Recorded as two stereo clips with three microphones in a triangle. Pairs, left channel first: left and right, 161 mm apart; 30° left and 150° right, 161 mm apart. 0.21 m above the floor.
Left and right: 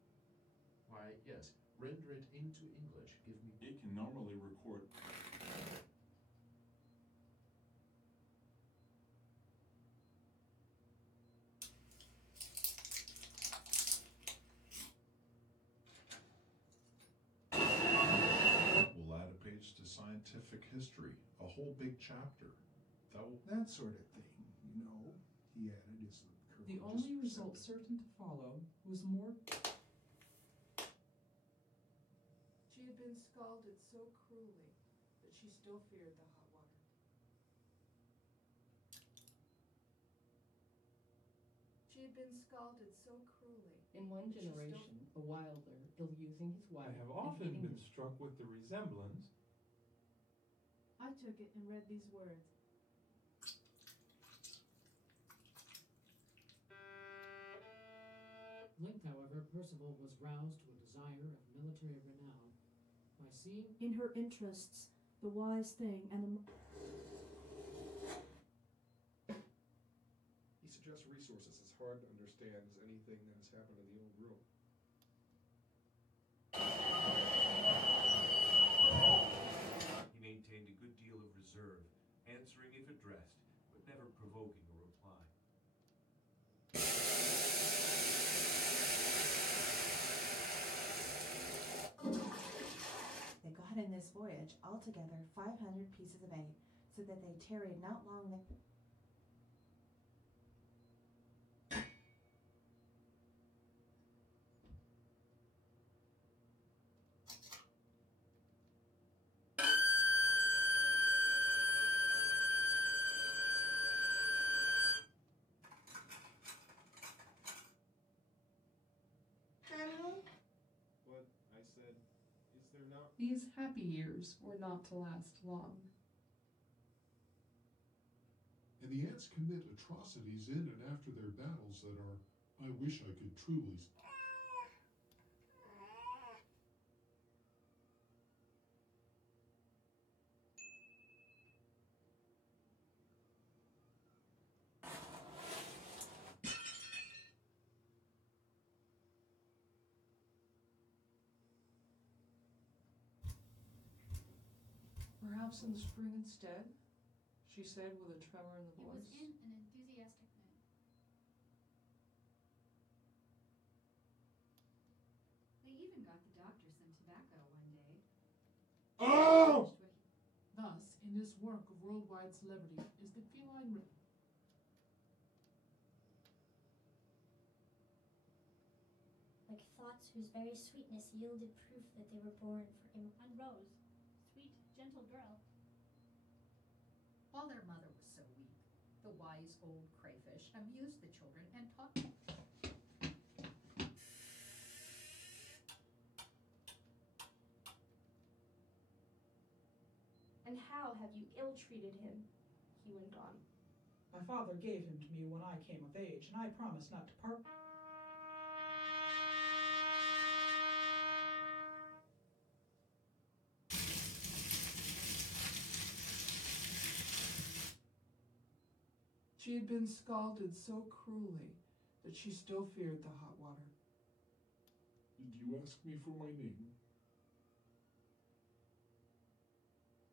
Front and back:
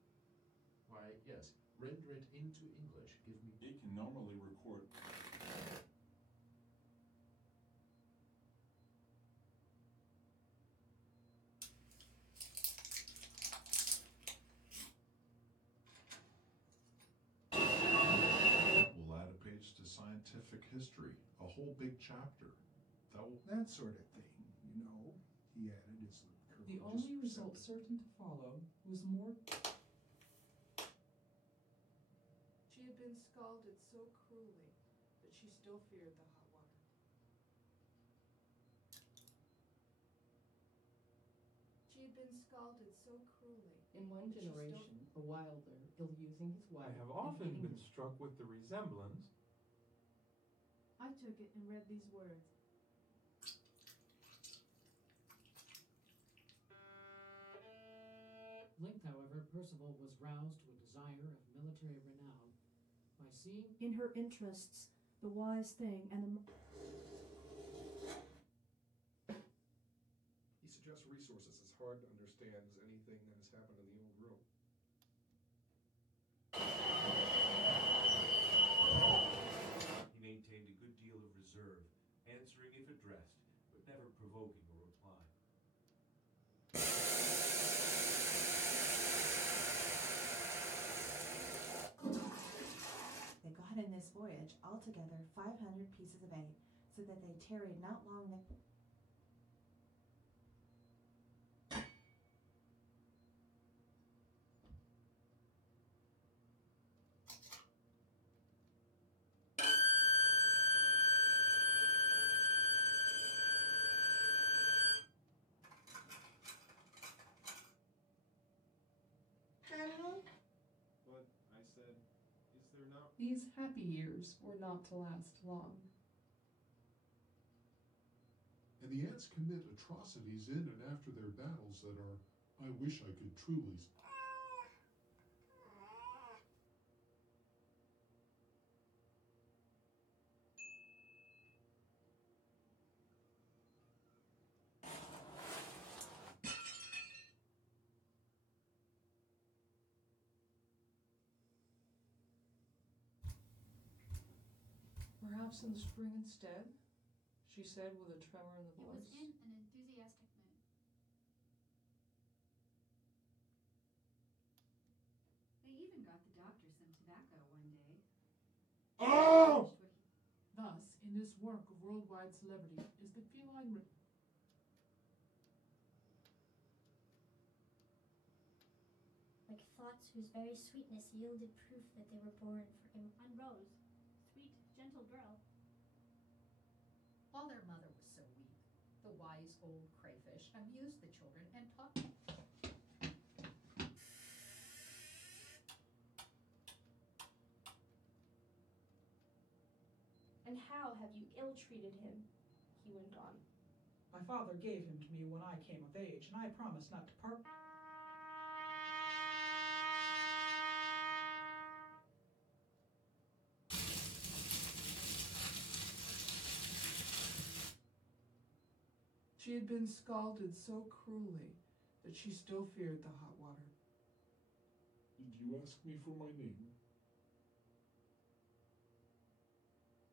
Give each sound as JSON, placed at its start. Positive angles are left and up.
{"t": 0.9, "sound": "a man speaking", "azimuth_deg": 150, "distance_m": 1.7}
{"t": 3.6, "sound": "a man speaking", "azimuth_deg": 25, "distance_m": 1.0}
{"t": 4.9, "sound": "tearing paper", "azimuth_deg": -95, "distance_m": 0.6}
{"t": 11.6, "sound": "chewing", "azimuth_deg": -120, "distance_m": 1.0}
{"t": 15.9, "sound": "keys jangling", "azimuth_deg": -130, "distance_m": 1.8}
{"t": 17.5, "sound": "an alarm", "azimuth_deg": 30, "distance_m": 1.5}
{"t": 18.9, "sound": "a man speaking", "azimuth_deg": -105, "distance_m": 1.6}
{"t": 23.4, "sound": "a man speaking", "azimuth_deg": 85, "distance_m": 1.1}
{"t": 26.6, "sound": "a woman speaking", "azimuth_deg": 0, "distance_m": 1.5}
{"t": 29.5, "sound": "a crack", "azimuth_deg": 20, "distance_m": 1.0}
{"t": 32.7, "sound": "a woman speaking", "azimuth_deg": -55, "distance_m": 1.3}
{"t": 38.9, "sound": "crushing", "azimuth_deg": -85, "distance_m": 0.5}
{"t": 41.9, "sound": "a woman speaking", "azimuth_deg": -155, "distance_m": 1.0}
{"t": 43.9, "sound": "a woman speaking", "azimuth_deg": -90, "distance_m": 1.9}
{"t": 46.8, "sound": "a man speaking", "azimuth_deg": -100, "distance_m": 2.0}
{"t": 51.0, "sound": "a woman speaking", "azimuth_deg": -105, "distance_m": 1.4}
{"t": 53.4, "sound": "chewing", "azimuth_deg": 20, "distance_m": 0.8}
{"t": 56.7, "sound": "a violin", "azimuth_deg": 165, "distance_m": 1.0}
{"t": 58.8, "sound": "a man speaking", "azimuth_deg": -90, "distance_m": 2.0}
{"t": 63.8, "sound": "a woman speaking", "azimuth_deg": -130, "distance_m": 1.7}
{"t": 66.5, "sound": "keys jangling", "azimuth_deg": 160, "distance_m": 1.3}
{"t": 69.3, "sound": "a snare drum", "azimuth_deg": -75, "distance_m": 1.1}
{"t": 70.6, "sound": "a man speaking", "azimuth_deg": -110, "distance_m": 1.8}
{"t": 76.5, "sound": "an alarm", "azimuth_deg": -80, "distance_m": 2.0}
{"t": 80.1, "sound": "a man speaking", "azimuth_deg": 30, "distance_m": 1.6}
{"t": 86.7, "sound": "boiling", "azimuth_deg": -75, "distance_m": 0.6}
{"t": 92.0, "sound": "a toilet flushing", "azimuth_deg": 20, "distance_m": 0.7}
{"t": 93.4, "sound": "a woman speaking", "azimuth_deg": -130, "distance_m": 2.0}
{"t": 98.5, "sound": "knocking", "azimuth_deg": -95, "distance_m": 1.1}
{"t": 107.3, "sound": "tape being pulled", "azimuth_deg": -45, "distance_m": 1.1}
{"t": 109.6, "sound": "a violin", "azimuth_deg": -10, "distance_m": 1.0}
{"t": 115.6, "sound": "a dropped coin", "azimuth_deg": -85, "distance_m": 2.0}
{"t": 119.6, "sound": "a child speaking", "azimuth_deg": 70, "distance_m": 1.1}
{"t": 121.0, "sound": "a man speaking", "azimuth_deg": -75, "distance_m": 1.9}
{"t": 123.2, "sound": "a woman speaking", "azimuth_deg": -15, "distance_m": 1.2}
{"t": 128.8, "sound": "a man speaking", "azimuth_deg": -100, "distance_m": 2.0}
{"t": 133.9, "sound": "a cat meowing", "azimuth_deg": -85, "distance_m": 0.7}
{"t": 140.6, "sound": "a chime", "azimuth_deg": -75, "distance_m": 2.5}
{"t": 144.8, "sound": "footsteps", "azimuth_deg": -15, "distance_m": 0.6}
{"t": 146.4, "sound": "dishes clattering", "azimuth_deg": -125, "distance_m": 2.0}
{"t": 153.2, "sound": "dripping", "azimuth_deg": -105, "distance_m": 2.5}
{"t": 155.2, "sound": "a woman speaking", "azimuth_deg": -125, "distance_m": 1.2}
{"t": 158.8, "sound": "a woman speaking", "azimuth_deg": -85, "distance_m": 2.5}
{"t": 165.6, "sound": "a woman speaking", "azimuth_deg": -45, "distance_m": 1.2}
{"t": 169.0, "sound": "a scream", "azimuth_deg": -125, "distance_m": 1.7}
{"t": 170.5, "sound": "a woman speaking", "azimuth_deg": 80, "distance_m": 1.0}
{"t": 172.8, "sound": "a snare drum", "azimuth_deg": -30, "distance_m": 0.6}
{"t": 179.5, "sound": "a woman speaking", "azimuth_deg": 105, "distance_m": 1.2}
{"t": 183.2, "sound": "a woman speaking", "azimuth_deg": -70, "distance_m": 1.8}
{"t": 187.3, "sound": "a woman speaking", "azimuth_deg": -35, "distance_m": 1.2}
{"t": 192.0, "sound": "running footsteps", "azimuth_deg": -90, "distance_m": 1.3}
{"t": 194.0, "sound": "a squeak", "azimuth_deg": -85, "distance_m": 1.8}
{"t": 195.7, "sound": "cutlery clinking", "azimuth_deg": -125, "distance_m": 1.3}
{"t": 200.4, "sound": "a woman speaking", "azimuth_deg": -130, "distance_m": 1.3}
{"t": 204.1, "sound": "a woman speaking", "azimuth_deg": -110, "distance_m": 2.5}
{"t": 207.4, "sound": "a trumpet", "azimuth_deg": -55, "distance_m": 0.8}
{"t": 213.7, "sound": "crumpling", "azimuth_deg": 75, "distance_m": 0.7}
{"t": 219.4, "sound": "a woman speaking", "azimuth_deg": -75, "distance_m": 1.8}
{"t": 225.2, "sound": "a man speaking", "azimuth_deg": 15, "distance_m": 1.0}